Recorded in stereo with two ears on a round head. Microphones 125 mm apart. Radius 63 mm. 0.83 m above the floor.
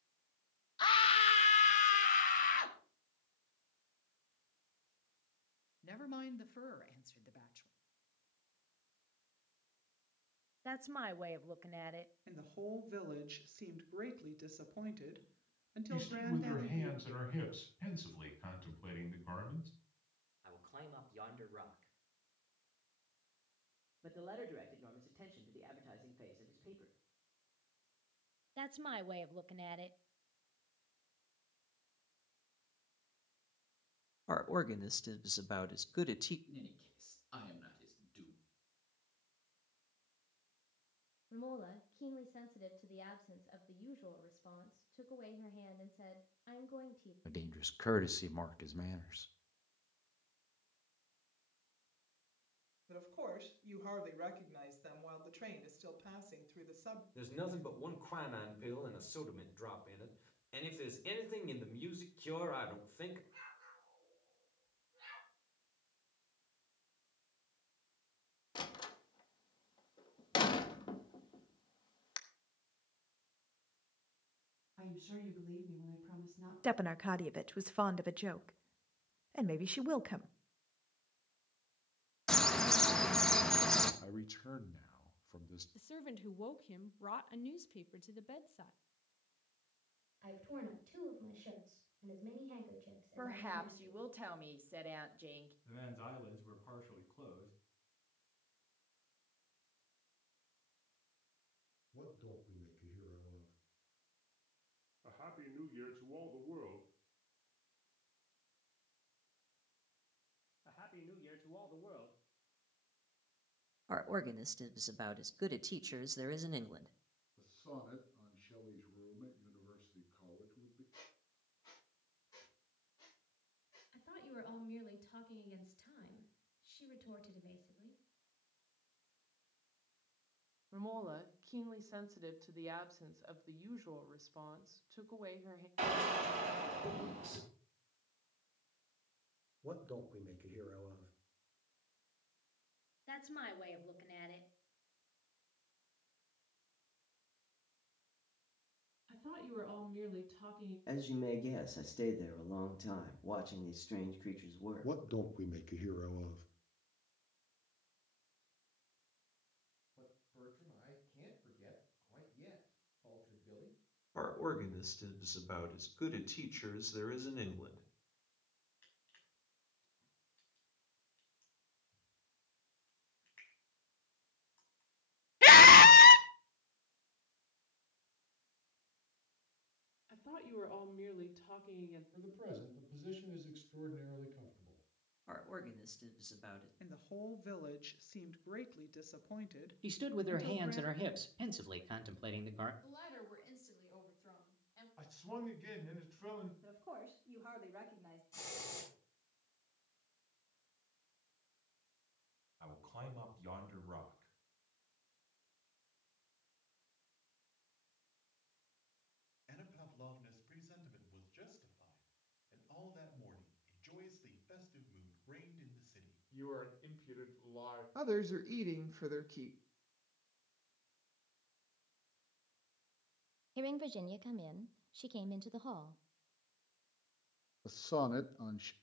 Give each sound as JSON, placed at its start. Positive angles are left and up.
{"t": 0.8, "sound": "a scream", "side_deg": 30, "distance_m": 0.8}
{"t": 5.8, "sound": "a woman speaking", "side_deg": 65, "distance_m": 1.1}
{"t": 10.7, "sound": "a woman speaking", "side_deg": -20, "distance_m": 0.5}
{"t": 12.3, "sound": "a woman speaking", "side_deg": -70, "distance_m": 1.8}
{"t": 15.9, "sound": "a man speaking", "side_deg": 15, "distance_m": 6.5}
{"t": 20.4, "sound": "a man speaking", "side_deg": -60, "distance_m": 3.0}
{"t": 24.0, "sound": "a man speaking", "side_deg": -20, "distance_m": 2.0}
{"t": 28.6, "sound": "a woman speaking", "side_deg": -40, "distance_m": 0.5}
{"t": 34.3, "sound": "a man speaking", "side_deg": 30, "distance_m": 0.6}
{"t": 36.5, "sound": "a man speaking", "side_deg": 5, "distance_m": 8.0}
{"t": 41.3, "sound": "a woman speaking", "side_deg": 60, "distance_m": 1.1}
{"t": 47.2, "sound": "a man speaking", "side_deg": 25, "distance_m": 0.8}
{"t": 52.9, "sound": "a woman speaking", "side_deg": -85, "distance_m": 3.5}
{"t": 57.1, "sound": "a man speaking", "side_deg": 15, "distance_m": 3.5}
{"t": 63.3, "sound": "an explosion", "side_deg": -35, "distance_m": 6.0}
{"t": 68.5, "sound": "a door slam", "side_deg": 35, "distance_m": 1.0}
{"t": 74.8, "sound": "a woman speaking", "side_deg": -15, "distance_m": 7.0}
{"t": 76.6, "sound": "a woman speaking", "side_deg": -10, "distance_m": 0.5}
{"t": 82.3, "sound": "a bird", "side_deg": 5, "distance_m": 1.1}
{"t": 84.0, "sound": "a man speaking", "side_deg": 30, "distance_m": 1.1}
{"t": 85.8, "sound": "a woman speaking", "side_deg": 45, "distance_m": 0.6}
{"t": 90.2, "sound": "a woman speaking", "side_deg": -65, "distance_m": 4.5}
{"t": 93.2, "sound": "a woman speaking", "side_deg": -15, "distance_m": 1.4}
{"t": 95.7, "sound": "a man speaking", "side_deg": 20, "distance_m": 6.5}
{"t": 101.9, "sound": "a man speaking", "side_deg": 85, "distance_m": 3.5}
{"t": 105.0, "sound": "a man speaking", "side_deg": -40, "distance_m": 1.8}
{"t": 110.7, "sound": "a man speaking", "side_deg": 30, "distance_m": 1.6}
{"t": 113.9, "sound": "a man speaking", "side_deg": -25, "distance_m": 0.7}
{"t": 117.4, "sound": "a man speaking", "side_deg": 10, "distance_m": 8.0}
{"t": 120.9, "sound": "a squeak", "side_deg": 25, "distance_m": 7.0}
{"t": 123.9, "sound": "a woman speaking", "side_deg": 70, "distance_m": 3.5}
{"t": 130.7, "sound": "a woman speaking", "side_deg": -25, "distance_m": 1.2}
{"t": 135.8, "sound": "a drill", "side_deg": -50, "distance_m": 5.0}
{"t": 139.6, "sound": "a man speaking", "side_deg": -15, "distance_m": 3.0}
{"t": 143.1, "sound": "a woman speaking", "side_deg": 70, "distance_m": 2.0}
{"t": 149.1, "sound": "a woman speaking", "side_deg": -40, "distance_m": 8.0}
{"t": 150.9, "sound": "a man speaking", "side_deg": 30, "distance_m": 1.4}
{"t": 154.8, "sound": "a man speaking", "side_deg": 60, "distance_m": 1.3}
{"t": 160.0, "sound": "a man speaking", "side_deg": 20, "distance_m": 4.5}
{"t": 164.2, "sound": "a man speaking", "side_deg": 20, "distance_m": 2.5}
{"t": 168.8, "sound": "crushing", "side_deg": 15, "distance_m": 6.5}
{"t": 175.4, "sound": "a scream", "side_deg": 75, "distance_m": 1.1}
{"t": 180.1, "sound": "a woman speaking", "side_deg": 60, "distance_m": 2.5}
{"t": 182.1, "sound": "a man speaking", "side_deg": -55, "distance_m": 4.0}
{"t": 185.3, "sound": "a man speaking", "side_deg": 5, "distance_m": 2.0}
{"t": 186.8, "sound": "a woman speaking", "side_deg": 75, "distance_m": 1.2}
{"t": 189.8, "sound": "a man speaking", "side_deg": -35, "distance_m": 1.4}
{"t": 192.8, "sound": "a woman speaking", "side_deg": 25, "distance_m": 5.0}
{"t": 195.0, "sound": "a man speaking", "side_deg": 0, "distance_m": 6.5}
{"t": 196.6, "sound": "a woman speaking", "side_deg": -15, "distance_m": 2.0}
{"t": 198.3, "sound": "a hiss", "side_deg": 20, "distance_m": 8.5}
{"t": 202.6, "sound": "a man speaking", "side_deg": -80, "distance_m": 4.0}
{"t": 209.5, "sound": "a man speaking", "side_deg": 80, "distance_m": 4.5}
{"t": 216.3, "sound": "a man speaking", "side_deg": 30, "distance_m": 3.5}
{"t": 217.9, "sound": "a woman speaking", "side_deg": -25, "distance_m": 0.9}
{"t": 223.6, "sound": "a woman speaking", "side_deg": -35, "distance_m": 0.5}
{"t": 227.7, "sound": "a man speaking", "side_deg": 25, "distance_m": 0.7}